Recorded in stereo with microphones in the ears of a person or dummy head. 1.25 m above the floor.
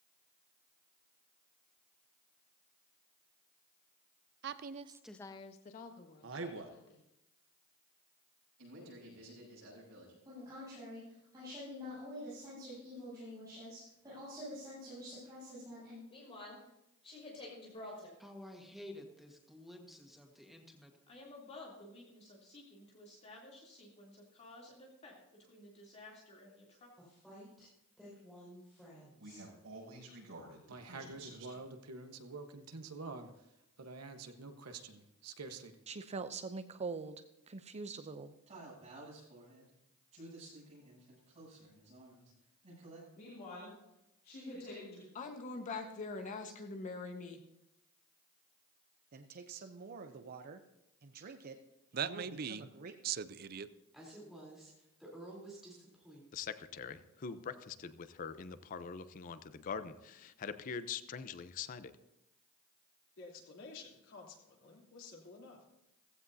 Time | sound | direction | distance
4.4 | a woman speaking | 65° right (ahead or behind) | 0.9 m
6.2 | a man speaking | 65° right (ahead or behind) | 1.0 m
8.6 | a man speaking | 80° right | 7 m
10.2 | a woman speaking | 15° right (ahead or behind) | 8.5 m
16.1 | a woman speaking | 30° left (ahead or behind) | 5.5 m
18.2 | a woman speaking | centre (ahead or behind) | 1.6 m
21.1 | a woman speaking | 35° left (ahead or behind) | 3 m
27.0 | a woman speaking | centre (ahead or behind) | 5.5 m
29.2 | a man speaking | 80° right | 6.5 m
30.7 | a man speaking | 90° right | 1.3 m
35.9 | a woman speaking | 30° right (ahead or behind) | 0.7 m
38.5 | a man speaking | 35° right (ahead or behind) | 9.5 m
43.2 | a woman speaking | 50° left (ahead or behind) | 3 m
45.1 | a woman speaking | 40° left (ahead or behind) | 1.4 m
49.1 | a man speaking | 45° right (ahead or behind) | 0.8 m
51.9 | a man speaking | 50° right (ahead or behind) | 0.6 m
53.9 | a woman speaking | centre (ahead or behind) | 3.5 m
56.3 | a man speaking | 45° left (ahead or behind) | 0.8 m
63.2 | a woman speaking | 70° left (ahead or behind) | 3.5 m